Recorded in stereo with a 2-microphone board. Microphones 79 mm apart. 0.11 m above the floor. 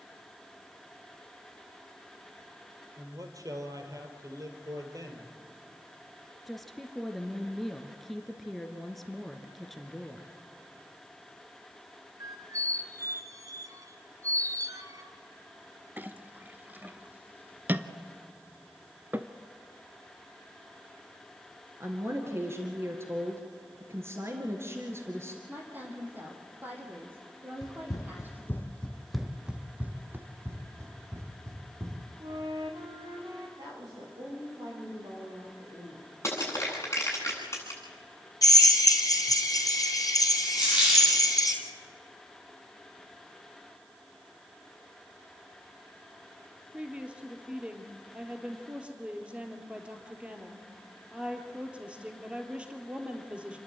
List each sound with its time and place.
3.0 s a man speaking: 45° right (ahead or behind), 3 m
6.5 s a woman speaking: centre (ahead or behind), 1.4 m
12.2 s a squeak: 45° right (ahead or behind), 1.2 m
16.0 s a clink: 25° right (ahead or behind), 0.7 m
21.8 s a woman speaking: 35° right (ahead or behind), 2 m
25.5 s a woman speaking: 20° right (ahead or behind), 4 m
27.6 s running footsteps: 60° left (ahead or behind), 1.3 m; by 32.0 s 45° right (ahead or behind), 3 m
32.2 s a flute: 55° right (ahead or behind), 4 m
33.6 s a woman speaking: 45° right (ahead or behind), 9 m
36.2 s crushing: 35° left (ahead or behind), 8.5 m
38.4 s a drill: 45° left (ahead or behind), 1.9 m
40.5 s a dropped coin: 10° right (ahead or behind), 8 m
46.7 s a woman speaking: 15° right (ahead or behind), 2.5 m